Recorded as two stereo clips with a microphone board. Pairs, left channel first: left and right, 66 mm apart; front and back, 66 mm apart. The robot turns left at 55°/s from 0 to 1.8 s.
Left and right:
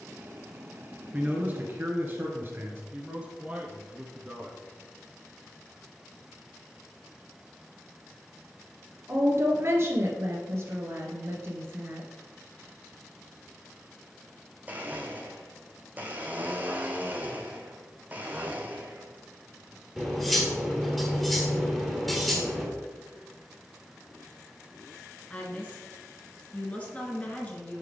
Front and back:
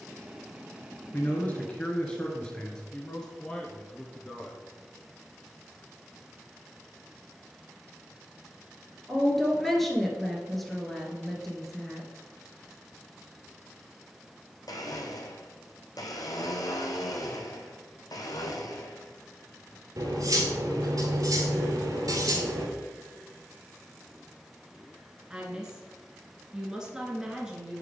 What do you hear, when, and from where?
1.1 s a man speaking: 30° right, 1.4 m; by 2.8 s 70° right, 1.4 m
2.9 s a man speaking: 60° right, 1.1 m
9.1 s a woman speaking: 85° right, 1.4 m
14.7 s a blender: 25° right, 0.9 m
20.0 s cutlery clinking: straight behind, 1.4 m
25.3 s a woman speaking: 115° left, 1.4 m